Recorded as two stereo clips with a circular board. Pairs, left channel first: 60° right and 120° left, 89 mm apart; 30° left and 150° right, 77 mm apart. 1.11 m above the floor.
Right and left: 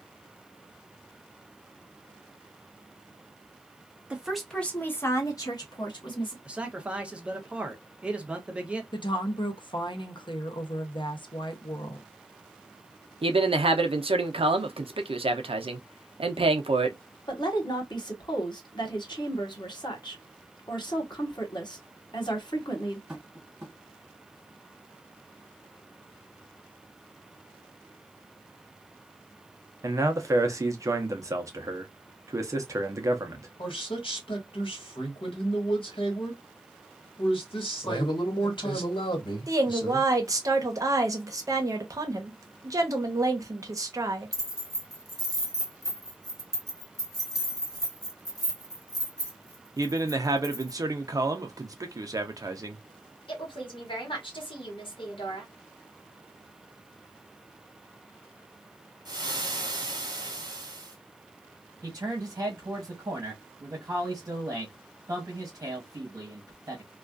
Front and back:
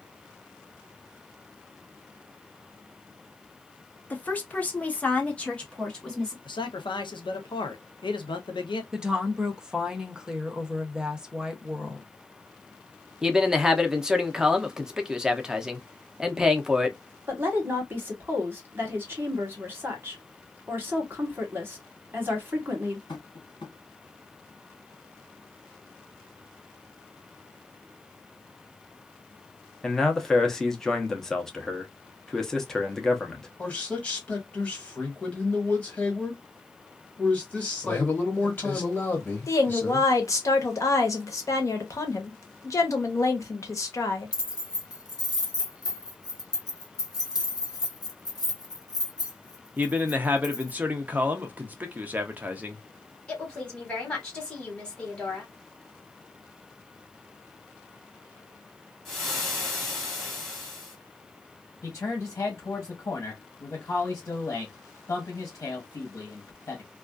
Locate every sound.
4.1 s a woman speaking: 60° left, 0.7 m; by 6.3 s 50° right, 1.2 m
6.5 s a man speaking: 40° left, 0.7 m
8.9 s a woman speaking: 70° right, 0.6 m
13.2 s a man speaking: 130° left, 0.5 m
17.3 s a woman speaking: 90° right, 1.2 m
23.1 s tapping: 40° left, 1.5 m
29.8 s a man speaking: 110° left, 0.6 m
33.6 s a man speaking: 45° right, 1.4 m
37.8 s a man speaking: 40° right, 1.5 m
39.5 s a woman speaking: 70° left, 0.8 m
44.3 s keys jangling: 10° right, 0.9 m
49.8 s a man speaking: 150° left, 0.5 m
53.3 s a woman speaking: 45° right, 1.4 m
59.0 s frying: 120° left, 1.2 m
61.8 s a man speaking: 65° left, 1.0 m